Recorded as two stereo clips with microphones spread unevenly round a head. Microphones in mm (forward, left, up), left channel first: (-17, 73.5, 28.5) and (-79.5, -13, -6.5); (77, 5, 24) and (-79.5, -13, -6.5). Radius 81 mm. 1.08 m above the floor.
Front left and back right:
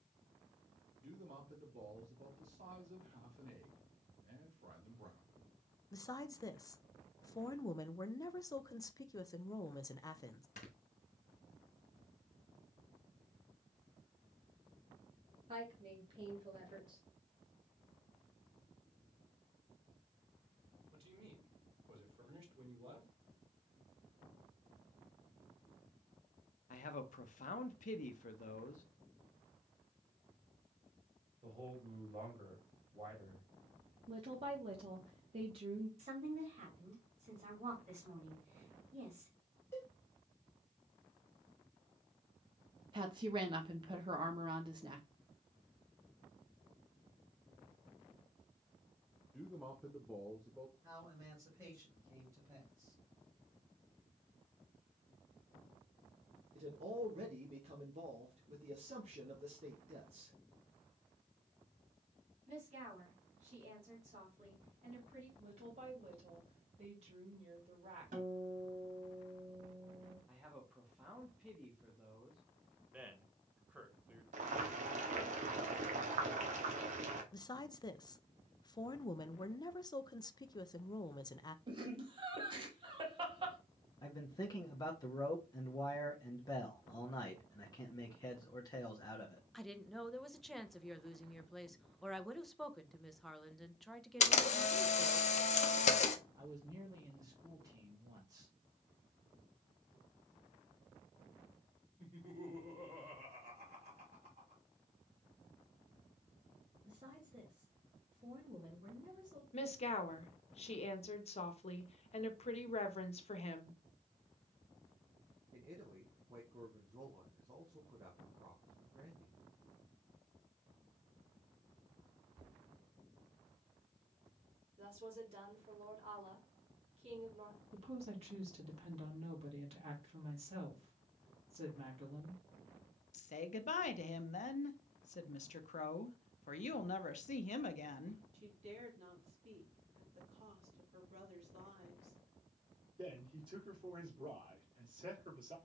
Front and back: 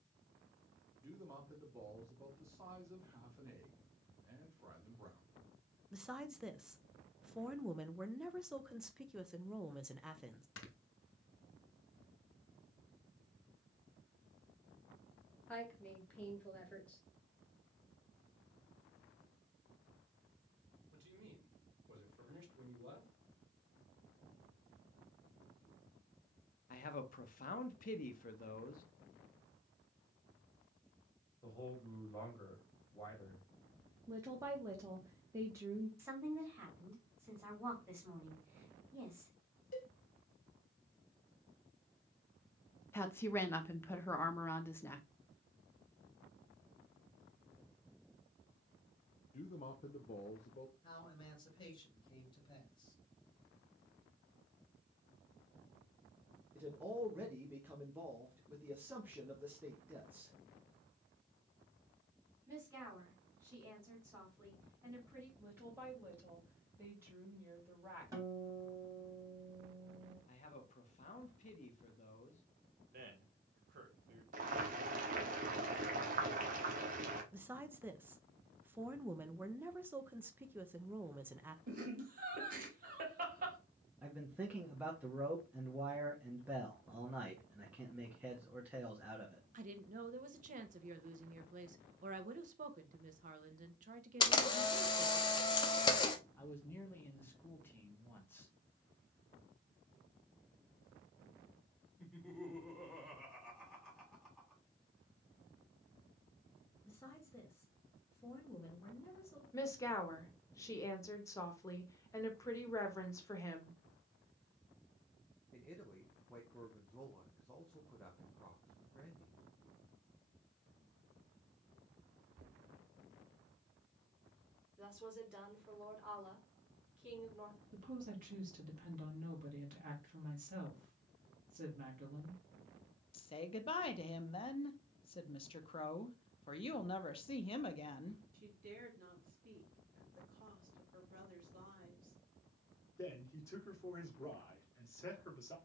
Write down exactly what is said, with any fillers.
Do them up into balls about the size of half an egg and fry them brown. Besides this, foreign women were never so conspicuous in Rome as in Athens. Pike made painful efforts. What do you mean? Was it furnished when you left? I have a profound pity for those. The hole grew longer, wider. Little by little, they drew something that happened since our walk this morning. Yes. Patsy ran up and put her arm around his neck. Do them up into balls about how emancipation came to pass. It had already become involved with the assumption of the state debts. Miss Gower, she answered softly, and a pretty... Little by little, they drew near the rack. I have a profound pity for those. Then, Kirk cleared... Besides this, foreign women were never so conspicuous in Rome as in Athens. I've been thinking about the rope and wire and bell all night, and I can't make heads or tails out of it. I didn't know there was a chance of your losing your place, or I would have spoken to Miss Harland and tried to get her... I was nearly in the school team once. Besides this, foreign women were never so... Miss Gower, she answered softly, and a pretty reverence for him. In Italy, white gorgonzola is also put up in crocks with brandy. Thus was it done for Lord Allah, King of North... Suppose I choose to depend on nobody and to act for myself, said Magdalen. Say goodbye to him, then, said Mister Crow, for you'll never see him again. She dared not speak at the cost of her brother's lives. Then he took her for his bride and set her beside...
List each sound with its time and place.
1.0 s a man speaking: 100° right, 1.9 m
5.9 s a woman speaking: 120° left, 0.6 m
10.6 s snoring: 15° left, 0.9 m
15.5 s a woman speaking: 80° right, 1.8 m
20.9 s a man speaking: 155° right, 2 m
26.7 s a man speaking: 50° left, 0.6 m
31.4 s a man speaking: 60° right, 2 m
34.1 s a woman speaking: 105° right, 0.9 m
36.0 s a woman speaking: 100° right, 2.5 m
39.7 s a cowbell: 5° right, 1.0 m
42.9 s a woman speaking: 70° right, 0.7 m
49.3 s a man speaking: 45° right, 0.6 m
50.8 s a man speaking: 60° right, 2 m
56.5 s a man speaking: 95° right, 0.9 m
62.5 s a woman speaking: 100° right, 2.5 m
65.4 s a woman speaking: 100° right, 2.5 m
68.1 s a guitar: 100° right, 3 m
70.3 s a man speaking: 40° right, 1.3 m
72.9 s a man speaking: 165° left, 1.6 m
74.3 s boiling: 130° right, 1.2 m
77.3 s a woman speaking: 115° left, 0.6 m
81.7 s laughter: 150° right, 2.0 m
84.0 s a man speaking: 115° left, 0.9 m
89.5 s a woman speaking: 145° left, 0.8 m
94.2 s a camera shutter: 75° left, 0.7 m
96.4 s a man speaking: 75° right, 1.2 m
102.0 s laughter: 80° right, 3 m
106.8 s a woman speaking: 70° right, 1.4 m
109.5 s a woman speaking: 80° left, 1.0 m
115.5 s a man speaking: 80° right, 0.9 m
122.4 s knocking: 155° right, 0.8 m
124.8 s a woman speaking: 90° right, 2.5 m
127.7 s a woman speaking: 135° right, 2 m
133.1 s a woman speaking: 70° left, 0.6 m
138.3 s a woman speaking: 135° right, 2 m
143.0 s a man speaking: 65° right, 2.0 m